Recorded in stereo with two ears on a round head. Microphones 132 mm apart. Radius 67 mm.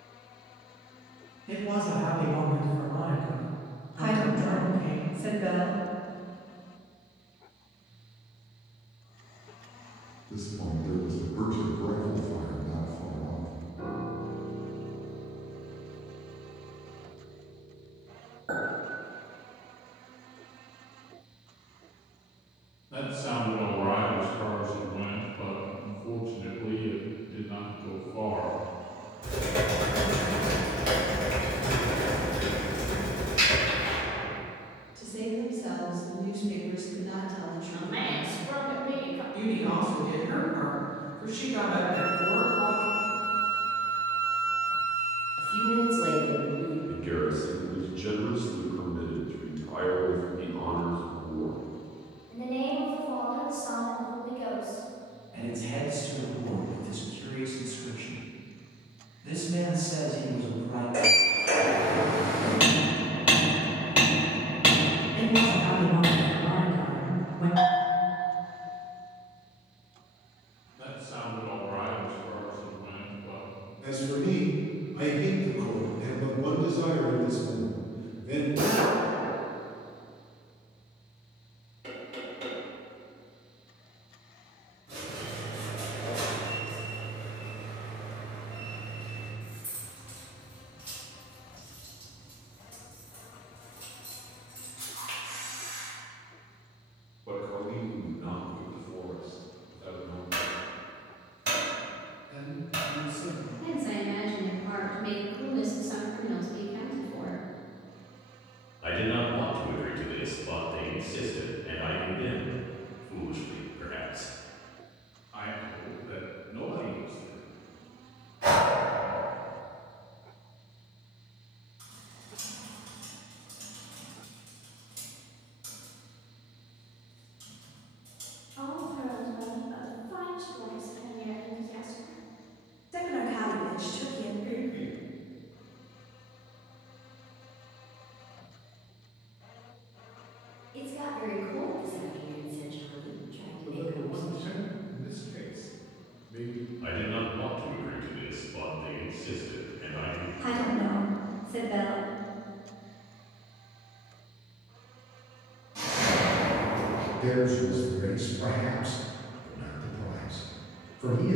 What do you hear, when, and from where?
1.5 s a man speaking: 40° right (ahead or behind), 1.4 m; by 5.0 s 10° left (ahead or behind), 1.4 m
4.0 s a woman speaking: 15° right (ahead or behind), 0.5 m
10.3 s a man speaking: 25° left (ahead or behind), 0.5 m
13.8 s a piano: 45° right (ahead or behind), 1.8 m
18.5 s a clink: 65° right (ahead or behind), 1.5 m
22.9 s a man speaking: 25° left (ahead or behind), 1.2 m
29.2 s typing on a keyboard: 35° right (ahead or behind), 0.9 m
35.0 s a woman speaking: 70° right (ahead or behind), 1.4 m
37.7 s a woman speaking: 20° right (ahead or behind), 0.6 m
39.3 s a woman speaking: 60° right (ahead or behind), 1.4 m
41.9 s a flute: 50° right (ahead or behind), 1.9 m
45.4 s a woman speaking: 5° left (ahead or behind), 0.5 m
46.9 s a man speaking: 5° right (ahead or behind), 0.6 m
52.3 s a woman speaking: 45° left (ahead or behind), 0.8 m
55.3 s a man speaking: 65° right (ahead or behind), 1.7 m
60.9 s a sliding door: 50° right (ahead or behind), 1.8 m
62.6 s hammering: 10° right (ahead or behind), 1.1 m
65.1 s a man speaking: 20° left (ahead or behind), 0.8 m
67.6 s a bell: 5° left (ahead or behind), 1.3 m
70.8 s a man speaking: 35° right (ahead or behind), 1.5 m
73.8 s a man speaking: 50° right (ahead or behind), 1.7 m
78.6 s a drill: 65° right (ahead or behind), 0.7 m
81.8 s knocking: 55° right (ahead or behind), 1.6 m
84.9 s a squeak: 60° right (ahead or behind), 1.4 m
89.4 s keys jangling: 15° right (ahead or behind), 1.3 m
94.8 s a camera shutter: 40° right (ahead or behind), 1.5 m
97.3 s a man speaking: 30° right (ahead or behind), 0.9 m
100.3 s a clunk: 55° right (ahead or behind), 1.9 m
102.3 s a man speaking: 55° right (ahead or behind), 1.6 m
103.6 s a woman speaking: 25° right (ahead or behind), 0.9 m
108.8 s a man speaking: 40° left (ahead or behind), 0.6 m
115.3 s a man speaking: 15° right (ahead or behind), 1.4 m
118.4 s breathing: 70° right (ahead or behind), 1.8 m
121.8 s typing on a keyboard: 35° right (ahead or behind), 1.3 m
128.6 s a woman speaking: 40° right (ahead or behind), 1.4 m
132.9 s a woman speaking: 20° left (ahead or behind), 0.7 m
134.4 s a man speaking: 10° left (ahead or behind), 1.3 m
140.7 s a woman speaking: 45° right (ahead or behind), 0.6 m
143.7 s a man speaking: 10° left (ahead or behind), 0.5 m
146.8 s a man speaking: 45° right (ahead or behind), 1.8 m
150.4 s a woman speaking: 25° right (ahead or behind), 1.1 m
155.8 s a whoosh: 25° right (ahead or behind), 0.9 m
157.2 s a man speaking: 60° right (ahead or behind), 1.9 m